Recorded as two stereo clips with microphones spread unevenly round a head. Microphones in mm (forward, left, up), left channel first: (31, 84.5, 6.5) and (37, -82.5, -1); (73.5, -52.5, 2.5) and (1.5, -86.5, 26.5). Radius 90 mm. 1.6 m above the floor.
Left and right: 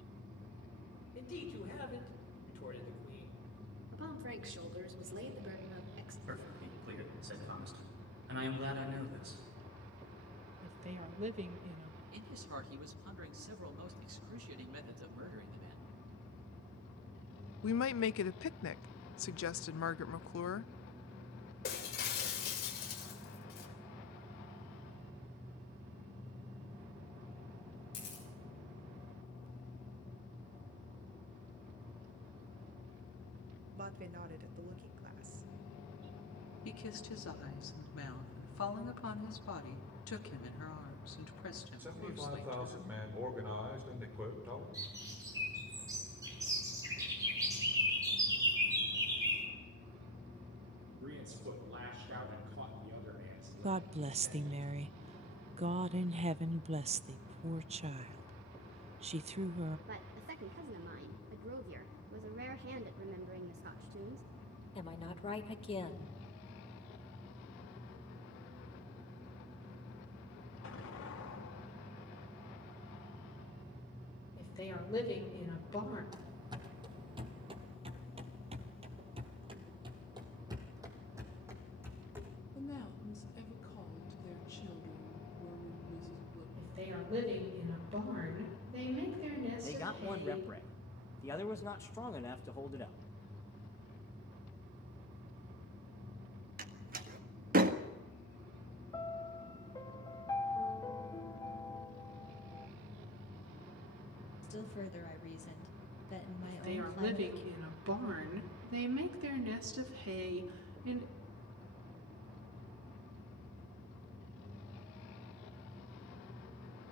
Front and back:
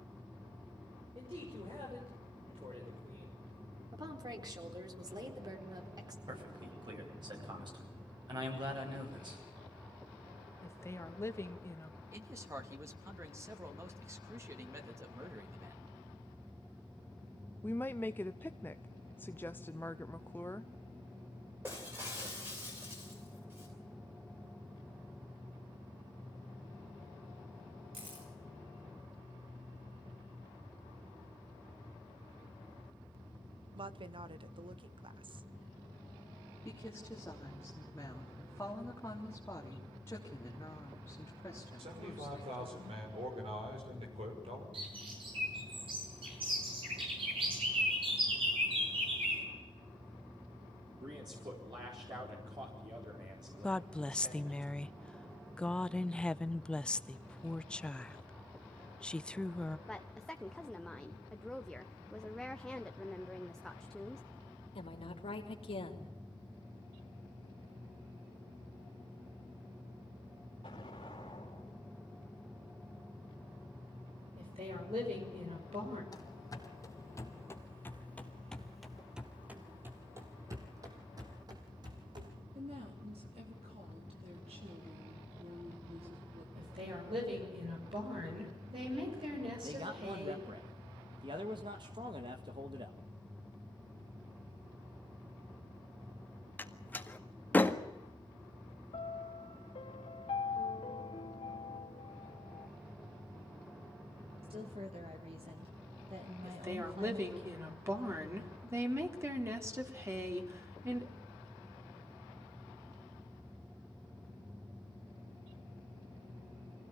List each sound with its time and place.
1.1 s a man speaking: 140° left, 6 m
3.9 s a woman speaking: 120° right, 4 m
6.3 s a man speaking: 130° right, 8.5 m
10.6 s a woman speaking: 35° right, 1.8 m
12.1 s a man speaking: 100° right, 3 m
17.6 s a woman speaking: 95° left, 0.5 m
21.6 s breaking glass: 135° left, 3 m
27.9 s a camera shutter: 155° left, 9 m
33.8 s a woman speaking: 140° right, 1.0 m
36.6 s a woman speaking: 105° left, 3 m
41.8 s a man speaking: 170° right, 6.5 m
44.7 s a bird: 165° right, 8 m
51.0 s a man speaking: 125° right, 4.5 m
53.6 s a woman speaking: 75° right, 0.6 m
59.9 s a woman speaking: 60° right, 1.1 m
64.8 s a woman speaking: 30° left, 3 m
70.6 s an explosion: 90° left, 3 m
74.4 s a woman speaking: 165° left, 5.5 m
76.1 s running footsteps: 25° right, 3 m; by 82.4 s 170° right, 4 m
82.5 s a woman speaking: 165° left, 3.5 m
86.5 s a woman speaking: 150° right, 6.5 m
89.6 s a man speaking: 165° left, 1.4 m
96.6 s a door slam: 50° right, 1.9 m
98.9 s a piano: 20° left, 1.4 m
104.4 s a woman speaking: 150° left, 2 m
106.4 s a woman speaking: 100° right, 3.5 m